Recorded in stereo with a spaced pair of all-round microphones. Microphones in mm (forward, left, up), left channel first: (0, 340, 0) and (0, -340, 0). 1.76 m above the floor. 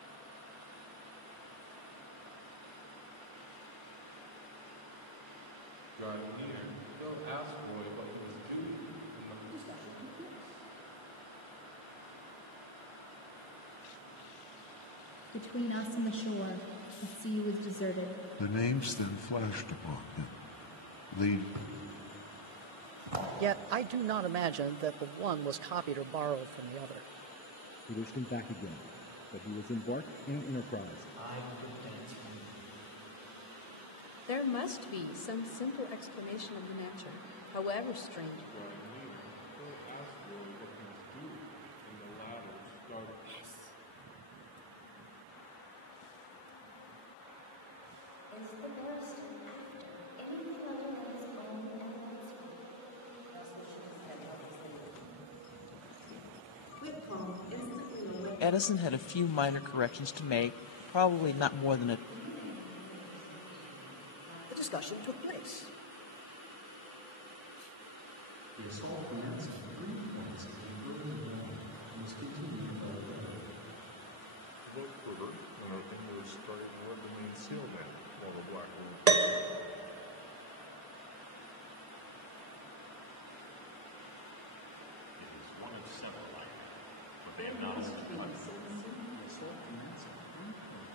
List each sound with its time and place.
6.0 s a man speaking: 75° right (ahead or behind), 3.5 m
9.4 s a man speaking: 10° right (ahead or behind), 3.5 m
15.3 s a woman speaking: 20° left (ahead or behind), 1.6 m
18.4 s a man speaking: 40° left (ahead or behind), 0.9 m
21.6 s a thud: 60° right (ahead or behind), 3 m
23.4 s a man speaking: 75° right (ahead or behind), 0.6 m
27.9 s a man speaking: 15° left (ahead or behind), 0.7 m
31.1 s a man speaking: 60° right (ahead or behind), 5.5 m
34.3 s a woman speaking: 70° left (ahead or behind), 1.1 m
38.5 s a man speaking: 10° left (ahead or behind), 2.5 m
43.2 s whispering: 70° right (ahead or behind), 1.6 m
48.3 s a woman speaking: 80° left, 5 m
53.3 s a woman speaking: 55° right (ahead or behind), 4.5 m
56.8 s a woman speaking: 25° left (ahead or behind), 4.5 m
58.4 s a woman speaking: 50° left (ahead or behind), 0.5 m
62.1 s a woman speaking: 15° left (ahead or behind), 9 m
64.5 s a man speaking: 70° left (ahead or behind), 1.3 m
68.6 s a man speaking: 25° right (ahead or behind), 5 m
74.7 s a man speaking: 80° left, 1.6 m
79.1 s a piano: 85° right, 1.7 m
85.2 s a man speaking: 35° left (ahead or behind), 3 m
87.4 s a woman speaking: 15° left (ahead or behind), 5 m
89.2 s a man speaking: 20° left (ahead or behind), 2.5 m